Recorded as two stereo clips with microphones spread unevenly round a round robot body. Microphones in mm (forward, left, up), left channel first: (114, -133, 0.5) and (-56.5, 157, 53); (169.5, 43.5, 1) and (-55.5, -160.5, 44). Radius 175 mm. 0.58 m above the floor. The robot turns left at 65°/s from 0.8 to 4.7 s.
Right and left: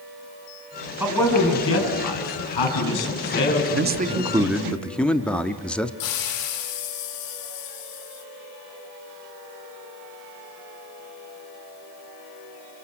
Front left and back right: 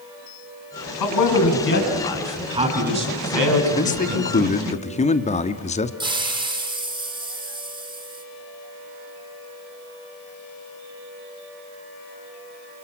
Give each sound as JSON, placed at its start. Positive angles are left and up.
{"t": 1.0, "sound": "a man speaking", "azimuth_deg": 35, "distance_m": 6.5}
{"t": 3.7, "sound": "a man speaking", "azimuth_deg": 75, "distance_m": 1.0}
{"t": 6.0, "sound": "a hiss", "azimuth_deg": -65, "distance_m": 6.0}